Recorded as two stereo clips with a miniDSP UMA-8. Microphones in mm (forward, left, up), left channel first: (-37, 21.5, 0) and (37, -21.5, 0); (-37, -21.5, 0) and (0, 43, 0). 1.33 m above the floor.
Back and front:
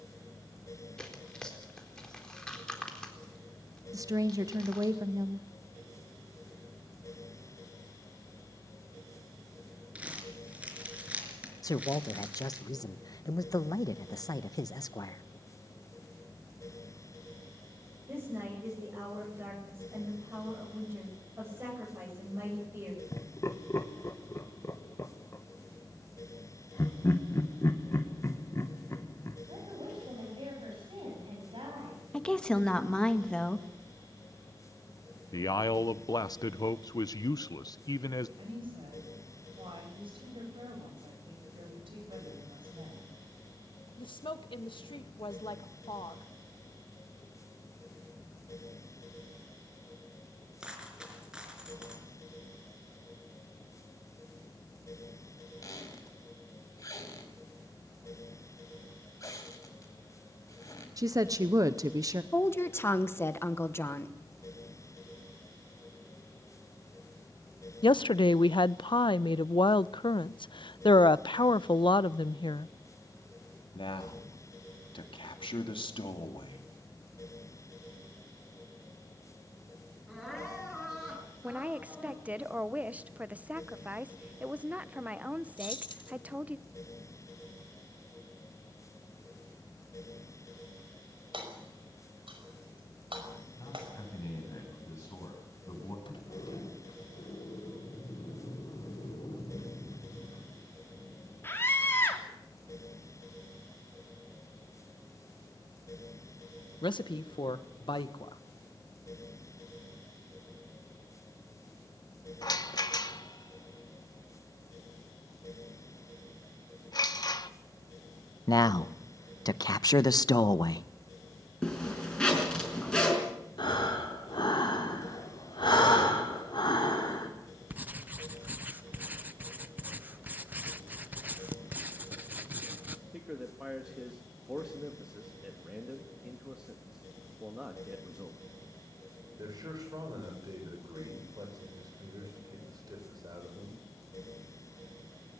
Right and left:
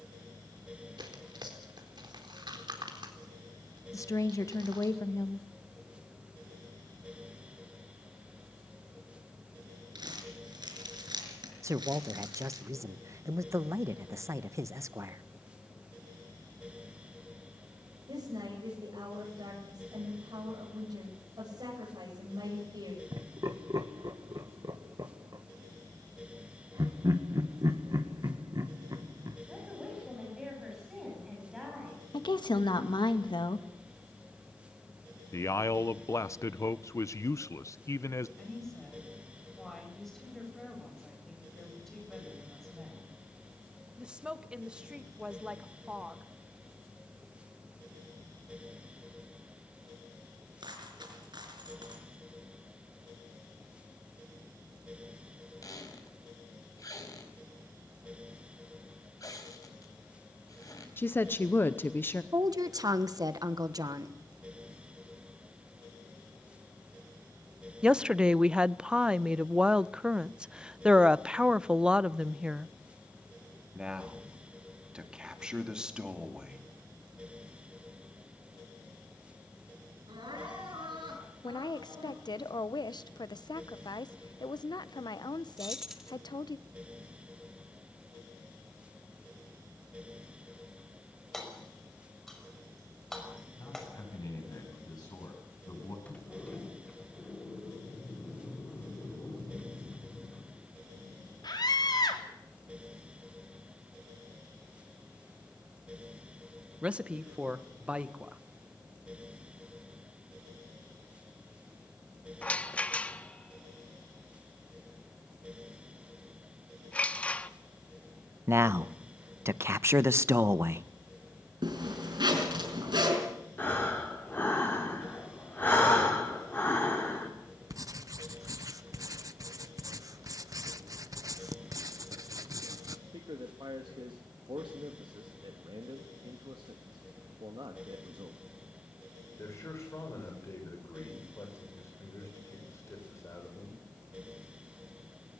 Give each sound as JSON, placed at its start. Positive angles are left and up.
{"t": 1.0, "sound": "tearing paper", "azimuth_deg": 70, "distance_m": 4.0}
{"t": 3.9, "sound": "a woman speaking", "azimuth_deg": -75, "distance_m": 0.9}
{"t": 9.9, "sound": "crumpling", "azimuth_deg": 45, "distance_m": 4.5}
{"t": 11.6, "sound": "a man speaking", "azimuth_deg": 110, "distance_m": 0.8}
{"t": 18.1, "sound": "a woman speaking", "azimuth_deg": 30, "distance_m": 7.5}
{"t": 23.1, "sound": "laughter", "azimuth_deg": 95, "distance_m": 1.2}
{"t": 29.5, "sound": "a woman speaking", "azimuth_deg": -25, "distance_m": 7.5}
{"t": 32.1, "sound": "a woman speaking", "azimuth_deg": -130, "distance_m": 1.7}
{"t": 35.3, "sound": "a man speaking", "azimuth_deg": -170, "distance_m": 0.7}
{"t": 38.4, "sound": "a woman speaking", "azimuth_deg": -35, "distance_m": 8.5}
{"t": 44.0, "sound": "a woman speaking", "azimuth_deg": 140, "distance_m": 1.9}
{"t": 50.6, "sound": "a dropped coin", "azimuth_deg": 50, "distance_m": 5.0}
{"t": 55.6, "sound": "a squeak", "azimuth_deg": -160, "distance_m": 4.5}
{"t": 61.0, "sound": "a woman speaking", "azimuth_deg": -65, "distance_m": 0.8}
{"t": 62.3, "sound": "a woman speaking", "azimuth_deg": 90, "distance_m": 1.3}
{"t": 67.8, "sound": "a woman speaking", "azimuth_deg": 140, "distance_m": 0.6}
{"t": 73.7, "sound": "a man speaking", "azimuth_deg": 140, "distance_m": 2.5}
{"t": 80.1, "sound": "crying", "azimuth_deg": 60, "distance_m": 9.0}
{"t": 81.4, "sound": "a woman speaking", "azimuth_deg": -100, "distance_m": 0.8}
{"t": 85.6, "sound": "keys jangling", "azimuth_deg": 145, "distance_m": 1.7}
{"t": 91.3, "sound": "hammering", "azimuth_deg": -35, "distance_m": 5.5}
{"t": 93.6, "sound": "a man speaking", "azimuth_deg": -155, "distance_m": 8.0}
{"t": 96.0, "sound": "a sliding door", "azimuth_deg": 170, "distance_m": 6.0}
{"t": 101.4, "sound": "a scream", "azimuth_deg": -145, "distance_m": 3.5}
{"t": 106.8, "sound": "a man speaking", "azimuth_deg": 135, "distance_m": 1.4}
{"t": 112.4, "sound": "a rattle", "azimuth_deg": 170, "distance_m": 1.1}
{"t": 118.5, "sound": "a man speaking", "azimuth_deg": 115, "distance_m": 0.7}
{"t": 121.6, "sound": "a zipper", "azimuth_deg": 70, "distance_m": 5.5}
{"t": 123.6, "sound": "breathing", "azimuth_deg": 175, "distance_m": 4.5}
{"t": 127.7, "sound": "writing", "azimuth_deg": 35, "distance_m": 0.8}
{"t": 133.1, "sound": "a man speaking", "azimuth_deg": 50, "distance_m": 1.6}
{"t": 139.4, "sound": "a man speaking", "azimuth_deg": -70, "distance_m": 6.5}